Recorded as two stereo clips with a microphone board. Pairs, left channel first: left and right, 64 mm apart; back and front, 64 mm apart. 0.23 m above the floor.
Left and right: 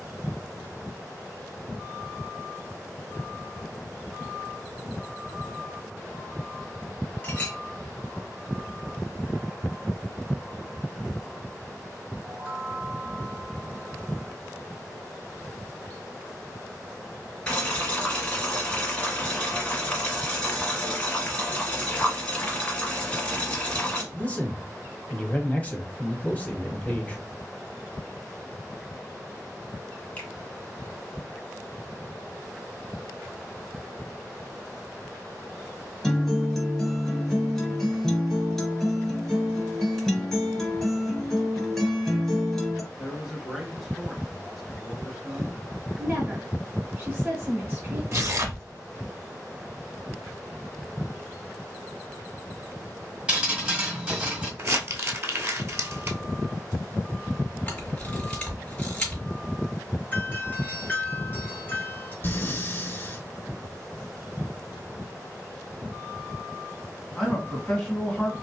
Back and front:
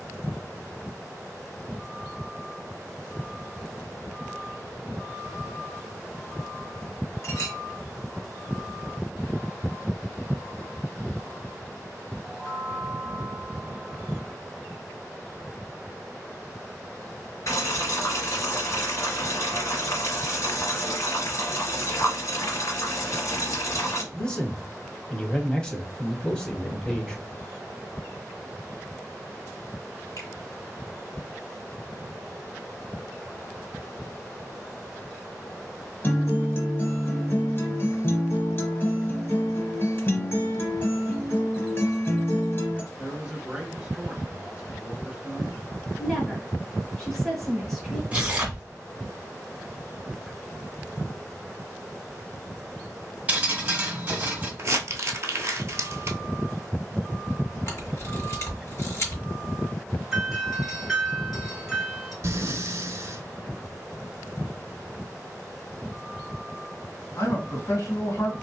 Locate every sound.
7.2 s a clink: 150° left, 1.8 m
12.2 s a chime: 115° right, 1.7 m
17.5 s boiling: 160° left, 1.7 m
24.1 s a man speaking: 120° left, 1.0 m
30.2 s a finger snap: 155° left, 2 m
36.0 s a guitar: 170° left, 0.9 m
42.9 s a man speaking: 15° right, 1.0 m
46.0 s a woman speaking: 100° right, 1.8 m
48.1 s tearing paper: 65° right, 1.0 m
53.3 s dripping: 35° right, 1.5 m
54.6 s crumpling: 40° right, 0.7 m
57.7 s a camera shutter: 155° left, 2 m
60.1 s a doorbell: 80° left, 1.5 m
62.2 s breathing: 40° left, 0.6 m
67.2 s a man speaking: 175° left, 1.8 m